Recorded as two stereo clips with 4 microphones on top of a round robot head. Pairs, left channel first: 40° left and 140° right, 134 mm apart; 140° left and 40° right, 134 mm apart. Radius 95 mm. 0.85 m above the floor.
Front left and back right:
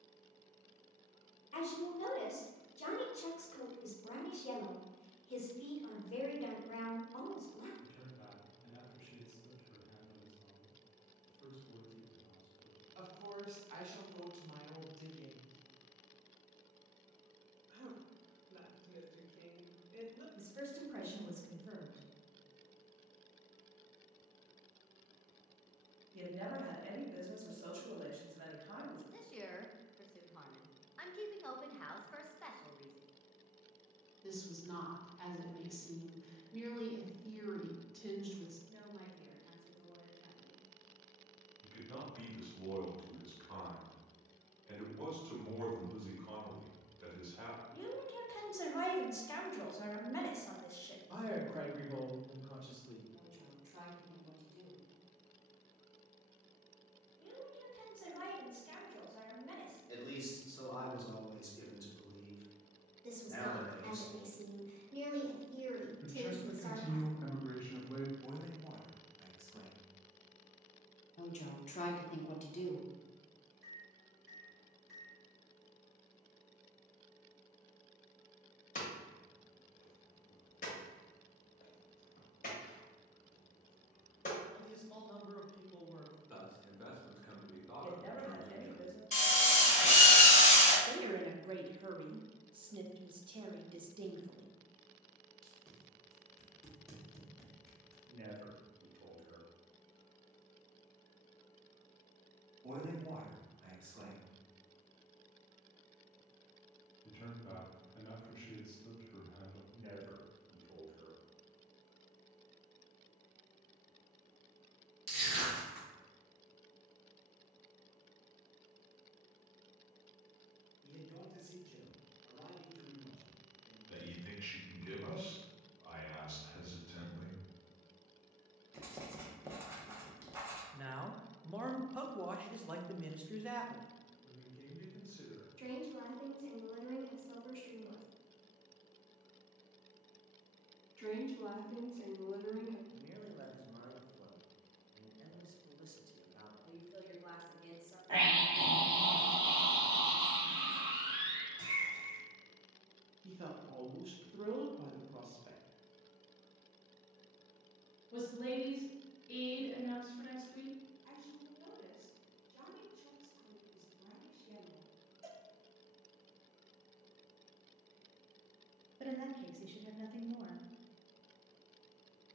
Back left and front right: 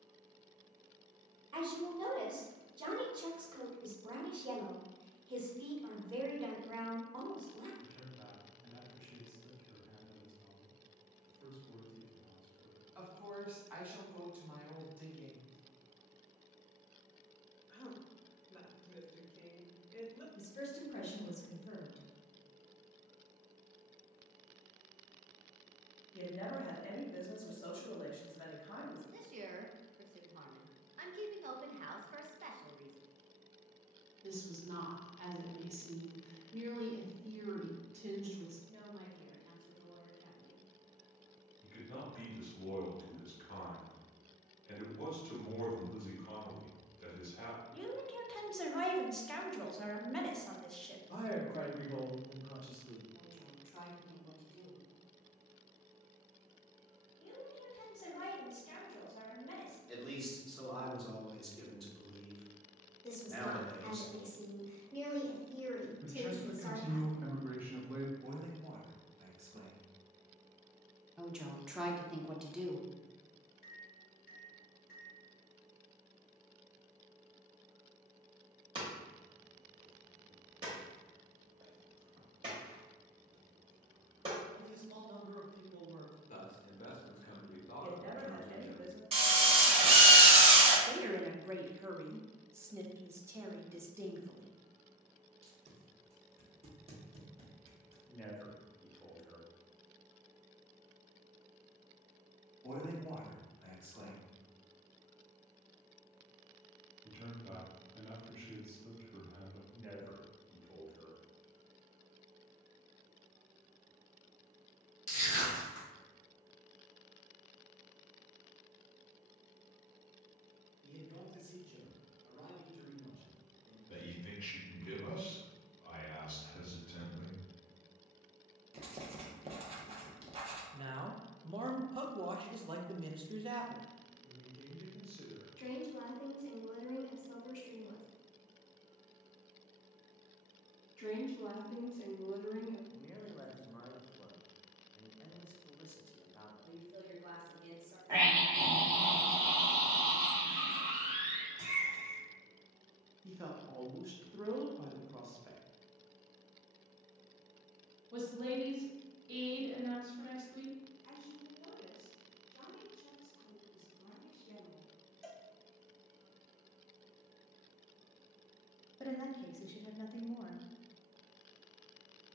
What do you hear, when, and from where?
1.5 s a woman speaking: 10° left, 1.1 m
7.8 s a man speaking: 25° left, 1.3 m
12.9 s a woman speaking: 115° right, 1.1 m
17.7 s a woman speaking: 145° right, 1.3 m
20.4 s a woman speaking: 150° left, 1.0 m
26.1 s a woman speaking: 165° right, 1.3 m
29.1 s a woman speaking: 40° right, 0.5 m
34.2 s a woman speaking: 50° right, 1.2 m
38.7 s a woman speaking: 80° right, 1.1 m
41.6 s a man speaking: 170° left, 1.8 m
47.7 s a woman speaking: 60° left, 0.7 m
51.1 s a man speaking: 165° left, 1.6 m
53.1 s a woman speaking: 150° right, 1.4 m
57.2 s a woman speaking: 145° left, 1.2 m
59.9 s a man speaking: 55° left, 1.0 m
63.0 s a woman speaking: 155° right, 1.8 m
66.0 s a man speaking: straight ahead, 0.8 m
68.2 s a man speaking: 70° right, 1.0 m
71.2 s a woman speaking: 45° left, 0.6 m
73.6 s a microwave: 130° left, 0.8 m
78.8 s hammering: 15° left, 0.8 m
84.5 s a man speaking: 45° right, 0.9 m
86.3 s a man speaking: 145° left, 0.9 m
87.8 s a woman speaking: 40° right, 1.3 m
89.1 s a drill: 5° left, 1.0 m
90.9 s a woman speaking: 105° right, 0.6 m
95.4 s tape being pulled: 45° right, 1.1 m
98.1 s a man speaking: 135° right, 0.8 m
102.6 s a man speaking: 150° right, 1.8 m
107.0 s a man speaking: 10° right, 1.3 m
109.7 s a man speaking: 110° right, 1.0 m
115.1 s crushing: 175° left, 1.5 m
120.8 s a man speaking: 60° right, 1.1 m
123.9 s a man speaking: 155° left, 1.8 m
128.7 s writing: 70° right, 0.7 m
130.7 s a man speaking: 65° right, 0.6 m
134.2 s a man speaking: 30° right, 0.9 m
135.6 s a woman speaking: 170° left, 1.1 m
141.0 s a woman speaking: 145° left, 1.6 m
142.9 s a man speaking: 145° right, 0.7 m
146.6 s a woman speaking: 35° right, 1.0 m
148.1 s a scream: 95° right, 1.2 m
153.2 s a woman speaking: 105° right, 0.5 m
158.1 s a woman speaking: 25° left, 1.2 m
161.0 s a woman speaking: 170° left, 2.0 m
165.2 s a cowbell: 135° right, 0.6 m
169.0 s a woman speaking: 160° right, 0.7 m